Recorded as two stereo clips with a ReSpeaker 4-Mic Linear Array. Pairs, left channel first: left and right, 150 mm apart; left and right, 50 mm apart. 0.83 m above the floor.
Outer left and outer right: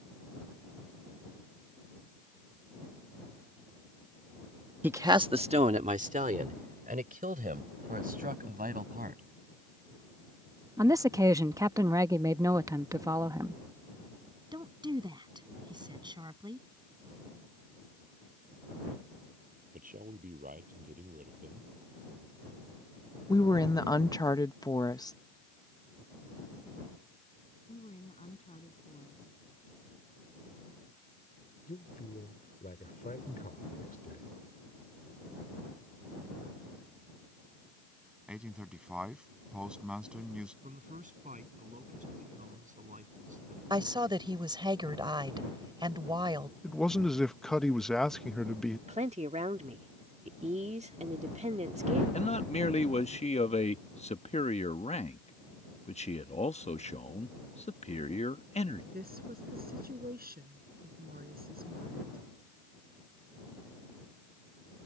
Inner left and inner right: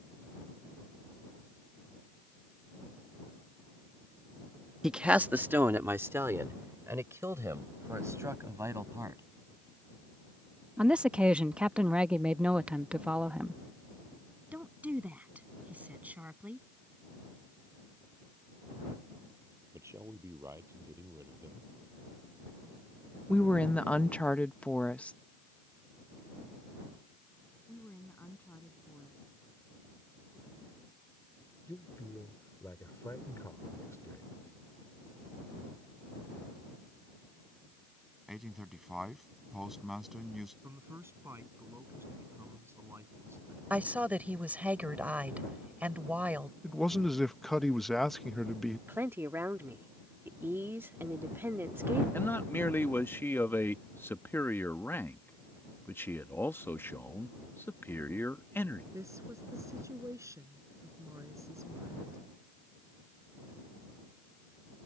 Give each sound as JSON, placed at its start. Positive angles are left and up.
{"t": 4.8, "sound": "a man speaking", "side_deg": -10}
{"t": 10.8, "sound": "a woman speaking", "side_deg": -20}
{"t": 14.5, "sound": "a woman speaking", "side_deg": -30}
{"t": 19.7, "sound": "a man speaking", "side_deg": -65}
{"t": 23.3, "sound": "a woman speaking", "side_deg": 25}
{"t": 27.7, "sound": "a woman speaking", "side_deg": 45}
{"t": 31.7, "sound": "a man speaking", "side_deg": 70}
{"t": 38.3, "sound": "a man speaking", "side_deg": -5}
{"t": 40.6, "sound": "a man speaking", "side_deg": -60}
{"t": 43.7, "sound": "a woman speaking", "side_deg": -30}
{"t": 46.6, "sound": "a man speaking", "side_deg": 5}
{"t": 48.9, "sound": "a woman speaking", "side_deg": -50}
{"t": 52.1, "sound": "a man speaking", "side_deg": 45}
{"t": 58.9, "sound": "a woman speaking", "side_deg": -85}